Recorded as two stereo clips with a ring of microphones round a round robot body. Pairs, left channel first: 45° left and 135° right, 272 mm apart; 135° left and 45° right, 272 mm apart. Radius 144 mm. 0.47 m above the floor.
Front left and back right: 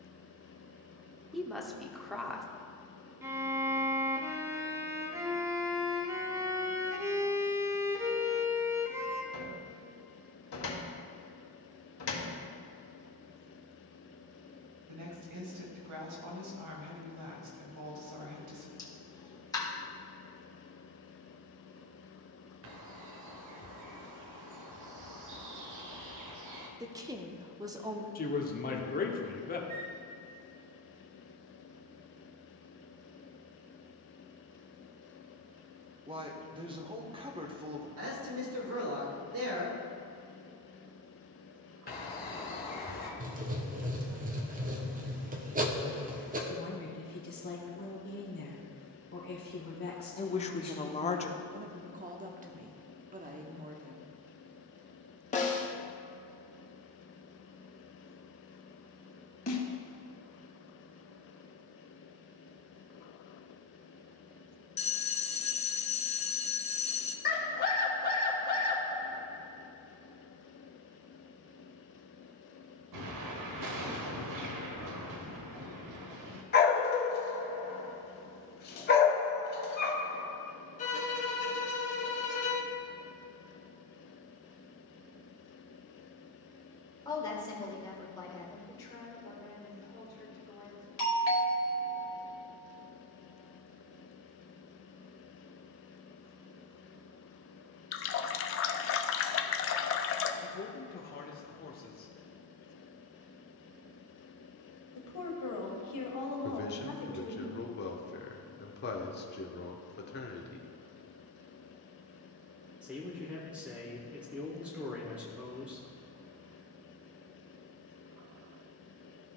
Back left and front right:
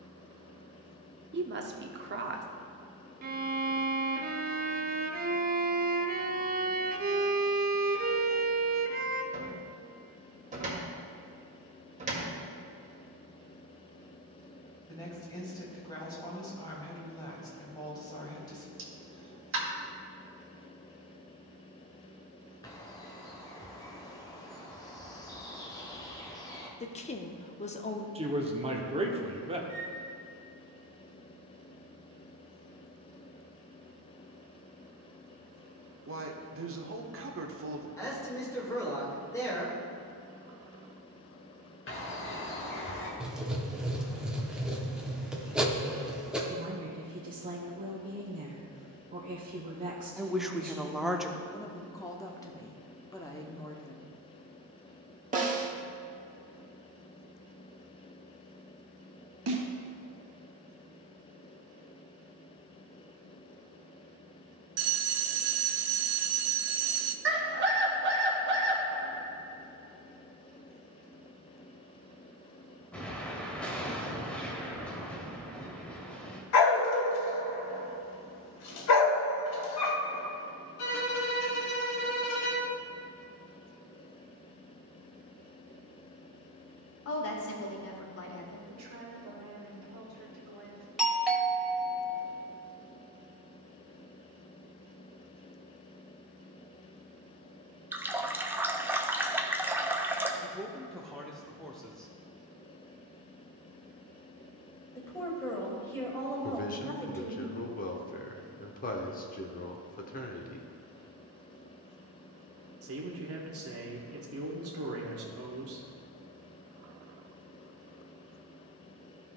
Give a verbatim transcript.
You must be cross. The next instant, the grasp on his arm had relaxed, and Baldassare had disappeared. The king was only... She was mighty grateful, you bet. Why, there's a whole cupboard full of... As to Mister Verloc, there... He wondered if he disliked Will being there, or if he were vexed. I wish we had a larger... One of them called up to me, but I ignored him. Oh, that single we never quite had. The tripod I've been told her to glance. He told them to harness the horses. The poor girl, here all alone, Provision nothing for the to general eat. welfare implies general fraternity. Say what you have to say. It's the old story, I suppose.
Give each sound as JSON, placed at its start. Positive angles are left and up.
{"t": 1.3, "sound": "a woman speaking", "azimuth_deg": -45, "distance_m": 1.0}
{"t": 3.2, "sound": "a violin", "azimuth_deg": -65, "distance_m": 0.7}
{"t": 9.3, "sound": "a cupboard door", "azimuth_deg": 15, "distance_m": 1.8}
{"t": 14.9, "sound": "a woman speaking", "azimuth_deg": -150, "distance_m": 2.5}
{"t": 18.8, "sound": "a pop", "azimuth_deg": -30, "distance_m": 1.8}
{"t": 22.6, "sound": "a bird", "azimuth_deg": -150, "distance_m": 1.1}
{"t": 26.8, "sound": "a woman speaking", "azimuth_deg": 165, "distance_m": 0.7}
{"t": 28.1, "sound": "a man speaking", "azimuth_deg": 10, "distance_m": 1.1}
{"t": 29.7, "sound": "a flute", "azimuth_deg": -155, "distance_m": 3.0}
{"t": 36.1, "sound": "a man speaking", "azimuth_deg": -70, "distance_m": 1.1}
{"t": 38.0, "sound": "a man speaking", "azimuth_deg": -150, "distance_m": 2.5}
{"t": 41.9, "sound": "a bird", "azimuth_deg": 95, "distance_m": 2.0}
{"t": 43.2, "sound": "writing", "azimuth_deg": -130, "distance_m": 1.1}
{"t": 46.5, "sound": "a woman speaking", "azimuth_deg": 10, "distance_m": 1.4}
{"t": 50.2, "sound": "a woman speaking", "azimuth_deg": 40, "distance_m": 0.7}
{"t": 51.5, "sound": "a woman speaking", "azimuth_deg": -160, "distance_m": 0.8}
{"t": 55.3, "sound": "a snare drum", "azimuth_deg": 0, "distance_m": 1.1}
{"t": 59.5, "sound": "a snare drum", "azimuth_deg": -15, "distance_m": 2.5}
{"t": 64.8, "sound": "a bell", "azimuth_deg": -20, "distance_m": 0.5}
{"t": 67.2, "sound": "a scream", "azimuth_deg": -5, "distance_m": 2.0}
{"t": 72.9, "sound": "an explosion", "azimuth_deg": -140, "distance_m": 1.0}
{"t": 76.5, "sound": "a dog barking", "azimuth_deg": 100, "distance_m": 1.0}
{"t": 80.8, "sound": "a violin", "azimuth_deg": 110, "distance_m": 2.0}
{"t": 87.0, "sound": "a woman speaking", "azimuth_deg": 120, "distance_m": 1.8}
{"t": 88.7, "sound": "a woman speaking", "azimuth_deg": -20, "distance_m": 2.0}
{"t": 91.0, "sound": "a doorbell", "azimuth_deg": 45, "distance_m": 2.5}
{"t": 97.9, "sound": "a running tap", "azimuth_deg": 35, "distance_m": 0.7}
{"t": 100.4, "sound": "a man speaking", "azimuth_deg": 50, "distance_m": 0.8}
{"t": 105.0, "sound": "a woman speaking", "azimuth_deg": 55, "distance_m": 2.0}
{"t": 106.4, "sound": "a man speaking", "azimuth_deg": 85, "distance_m": 1.0}
{"t": 112.8, "sound": "a man speaking", "azimuth_deg": -50, "distance_m": 1.2}